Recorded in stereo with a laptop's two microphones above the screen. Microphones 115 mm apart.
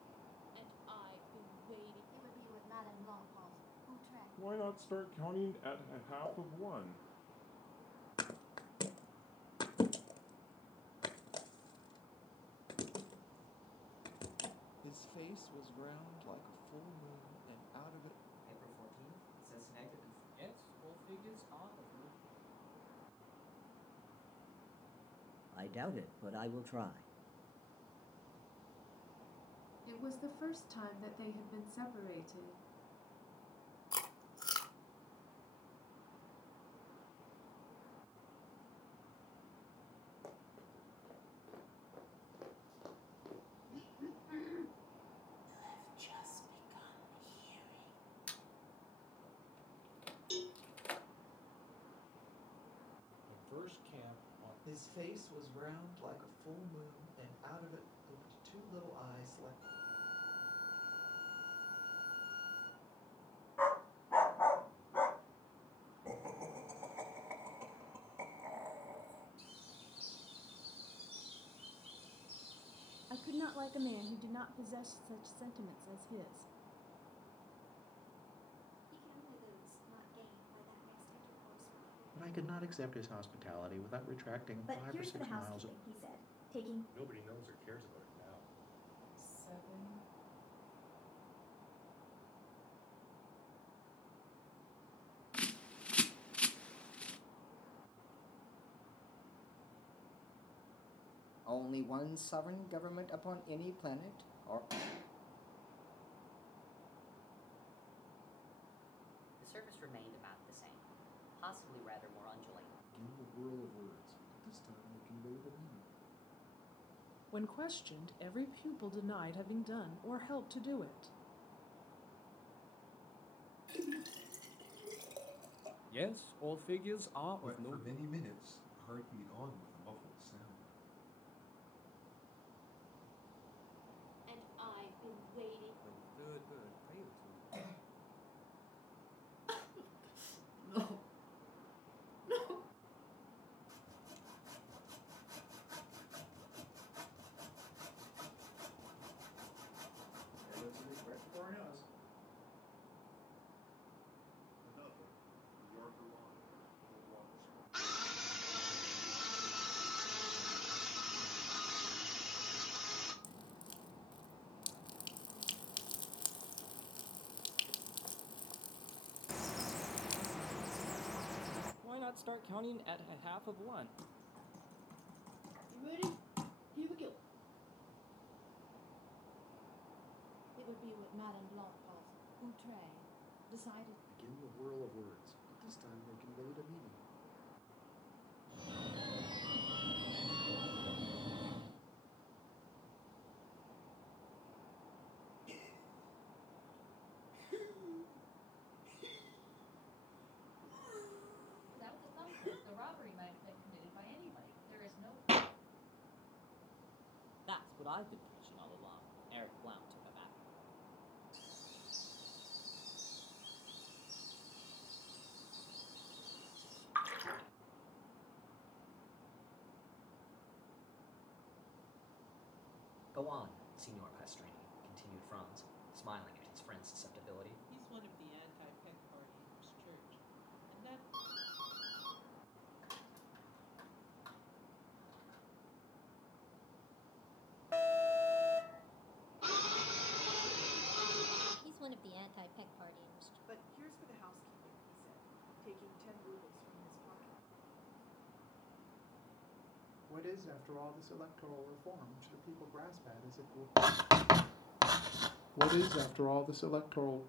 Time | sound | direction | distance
0.6 | a woman speaking | 45° right (ahead or behind) | 1.4 m
2.1 | a woman speaking | 25° right (ahead or behind) | 5.5 m
4.4 | a man speaking | 25° left (ahead or behind) | 0.8 m
6.2 | a pop | 30° right (ahead or behind) | 4.5 m
8.2 | a thud | 40° left (ahead or behind) | 1.1 m
14.8 | a woman speaking | 50° left (ahead or behind) | 0.8 m
18.4 | a man speaking | 20° left (ahead or behind) | 2.5 m
20.3 | a man speaking | 20° right (ahead or behind) | 4.5 m
25.5 | a man speaking | 20° right (ahead or behind) | 0.9 m
29.9 | a woman speaking | 35° left (ahead or behind) | 2 m
33.9 | chewing | 35° left (ahead or behind) | 1.5 m
40.2 | running footsteps | 25° right (ahead or behind) | 3.5 m
43.7 | laughter | 5° left (ahead or behind) | 4.5 m
45.5 | whispering | 35° right (ahead or behind) | 4 m
48.3 | a squeak | 10° left (ahead or behind) | 0.7 m
50.3 | a cowbell | 60° right (ahead or behind) | 2.5 m
53.3 | a man speaking | 75° right (ahead or behind) | 2 m
54.6 | a woman speaking | 40° right (ahead or behind) | 3.5 m
59.6 | a violin | 55° right (ahead or behind) | 3.5 m
63.6 | a dog barking | 15° left (ahead or behind) | 1.6 m
66.0 | laughter | 25° right (ahead or behind) | 5 m
69.4 | a bird | 60° right (ahead or behind) | 2.5 m
73.1 | a woman speaking | 40° right (ahead or behind) | 0.7 m
78.9 | a woman speaking | 45° right (ahead or behind) | 2.5 m
82.2 | a man speaking | 5° right (ahead or behind) | 1.8 m
84.7 | a woman speaking | centre (ahead or behind) | 2 m
86.9 | a man speaking | 15° right (ahead or behind) | 1.9 m
89.2 | a woman speaking | 25° right (ahead or behind) | 5.5 m
95.3 | a bird | 10° left (ahead or behind) | 0.9 m
101.5 | a man speaking | 45° left (ahead or behind) | 1.0 m
104.7 | a gunshot | 35° right (ahead or behind) | 3 m
109.4 | a man speaking | 20° left (ahead or behind) | 2.5 m
112.8 | a man speaking | 5° left (ahead or behind) | 1.1 m
117.3 | a woman speaking | 40° left (ahead or behind) | 0.9 m
123.7 | a splash | 40° right (ahead or behind) | 1.1 m
125.9 | a man speaking | 15° left (ahead or behind) | 0.5 m
127.4 | a man speaking | 10° left (ahead or behind) | 4 m
134.3 | a woman speaking | 75° right (ahead or behind) | 3 m
135.8 | a man speaking | 25° left (ahead or behind) | 0.9 m
137.5 | a cough | 30° right (ahead or behind) | 6 m
139.5 | crying | 20° right (ahead or behind) | 4.5 m
143.7 | sawing | 30° right (ahead or behind) | 1.7 m
150.4 | a man speaking | 25° right (ahead or behind) | 5 m
154.6 | a man speaking | 40° right (ahead or behind) | 2.5 m
157.7 | a scream | 5° right (ahead or behind) | 2 m
163.2 | dripping | 45° left (ahead or behind) | 0.8 m
169.3 | a bird | centre (ahead or behind) | 0.8 m
171.8 | a man speaking | 50° right (ahead or behind) | 0.6 m
174.0 | typing on a keyboard | 20° right (ahead or behind) | 2.5 m
175.7 | a child speaking | 55° right (ahead or behind) | 1.7 m
180.6 | a woman speaking | 60° right (ahead or behind) | 1.3 m
184.1 | a man speaking | 5° right (ahead or behind) | 2 m
188.5 | a phone ringing | 40° right (ahead or behind) | 0.8 m
195.5 | a gasp | 80° right | 3 m
201.7 | a woman speaking | 35° right (ahead or behind) | 5 m
205.3 | a clap | 65° right (ahead or behind) | 0.8 m
207.5 | a man speaking | 50° right (ahead or behind) | 1.1 m
211.3 | a bird | 25° right (ahead or behind) | 3 m
216.9 | a splash | 15° right (ahead or behind) | 1.8 m
223.1 | a man speaking | 5° right (ahead or behind) | 3.5 m
227.7 | a woman speaking | 65° right (ahead or behind) | 1.8 m
231.1 | a doorbell | 30° right (ahead or behind) | 4.5 m
237.7 | an alarm | 20° right (ahead or behind) | 1.5 m
239.4 | a scream | 55° right (ahead or behind) | 3 m
241.6 | a woman speaking | 45° right (ahead or behind) | 0.9 m
243.5 | a woman speaking | 10° right (ahead or behind) | 2 m
250.1 | a man speaking | 30° right (ahead or behind) | 3 m
253.8 | writing | 35° right (ahead or behind) | 0.5 m
255.6 | a man speaking | 50° left (ahead or behind) | 1.0 m